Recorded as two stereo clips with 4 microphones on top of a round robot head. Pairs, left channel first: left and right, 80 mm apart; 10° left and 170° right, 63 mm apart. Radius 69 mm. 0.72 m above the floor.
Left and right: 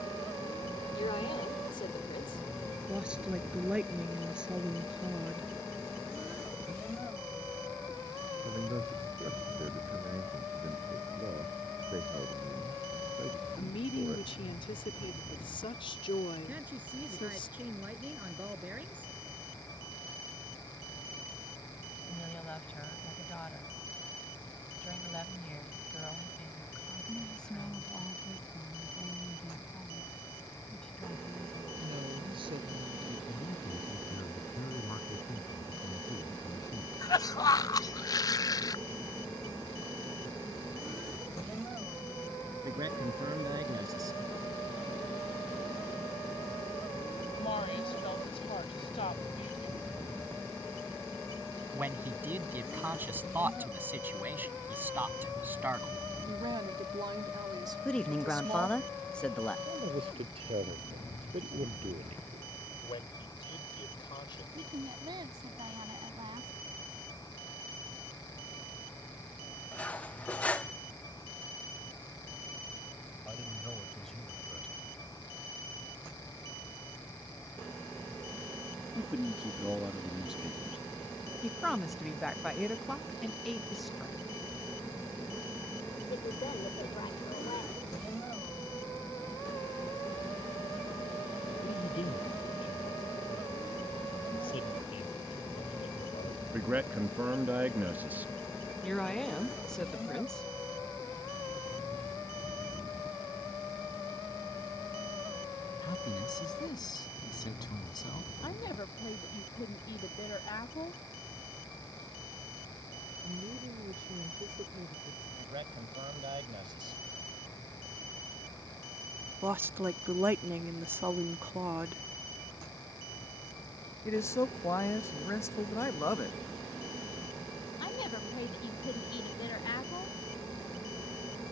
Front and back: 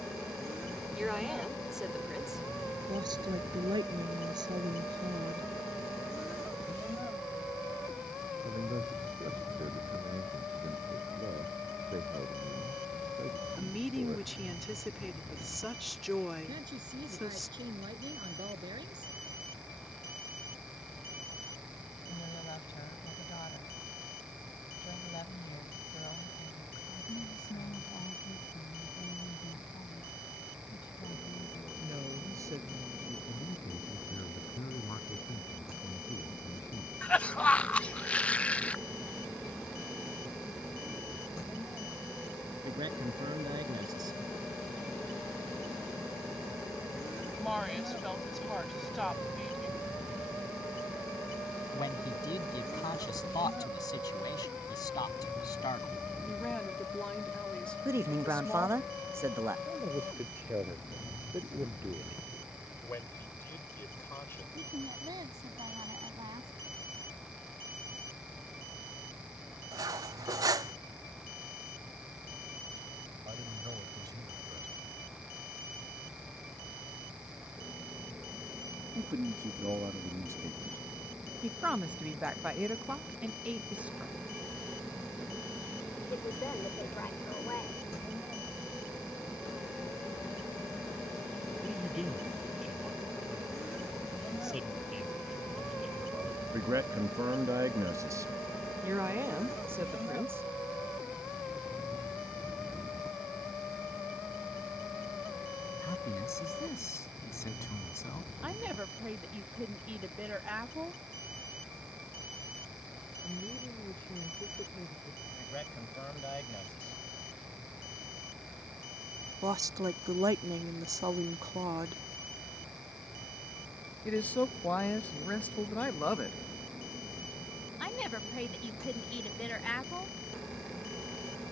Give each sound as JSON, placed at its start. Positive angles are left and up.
{"t": 0.9, "sound": "a woman speaking", "azimuth_deg": 110}
{"t": 2.9, "sound": "a woman speaking", "azimuth_deg": -170}
{"t": 8.4, "sound": "a man speaking", "azimuth_deg": -150}
{"t": 13.6, "sound": "a woman speaking", "azimuth_deg": 100}
{"t": 16.5, "sound": "a woman speaking", "azimuth_deg": -165}
{"t": 22.1, "sound": "a woman speaking", "azimuth_deg": 15}
{"t": 27.1, "sound": "a woman speaking", "azimuth_deg": 10}
{"t": 31.8, "sound": "a woman speaking", "azimuth_deg": -120}
{"t": 33.3, "sound": "a man speaking", "azimuth_deg": 40}
{"t": 37.0, "sound": "a cough", "azimuth_deg": 75}
{"t": 42.6, "sound": "a man speaking", "azimuth_deg": -140}
{"t": 47.4, "sound": "a woman speaking", "azimuth_deg": 100}
{"t": 51.7, "sound": "a man speaking", "azimuth_deg": -25}
{"t": 56.3, "sound": "a woman speaking", "azimuth_deg": -65}
{"t": 57.9, "sound": "a man speaking", "azimuth_deg": 165}
{"t": 59.7, "sound": "a man speaking", "azimuth_deg": -105}
{"t": 62.8, "sound": "a man speaking", "azimuth_deg": 65}
{"t": 64.5, "sound": "a woman speaking", "azimuth_deg": -135}
{"t": 69.7, "sound": "cutlery clinking", "azimuth_deg": 165}
{"t": 73.2, "sound": "a man speaking", "azimuth_deg": 175}
{"t": 79.0, "sound": "a man speaking", "azimuth_deg": -170}
{"t": 81.4, "sound": "a woman speaking", "azimuth_deg": 180}
{"t": 86.1, "sound": "a woman speaking", "azimuth_deg": 65}
{"t": 91.6, "sound": "a man speaking", "azimuth_deg": 110}
{"t": 96.5, "sound": "a man speaking", "azimuth_deg": -155}
{"t": 98.8, "sound": "a woman speaking", "azimuth_deg": 170}
{"t": 105.8, "sound": "a man speaking", "azimuth_deg": 55}
{"t": 108.4, "sound": "a woman speaking", "azimuth_deg": 125}
{"t": 113.2, "sound": "a woman speaking", "azimuth_deg": -60}
{"t": 115.4, "sound": "a man speaking", "azimuth_deg": -65}
{"t": 119.4, "sound": "a woman speaking", "azimuth_deg": -150}
{"t": 124.0, "sound": "a man speaking", "azimuth_deg": 60}
{"t": 127.8, "sound": "a woman speaking", "azimuth_deg": 85}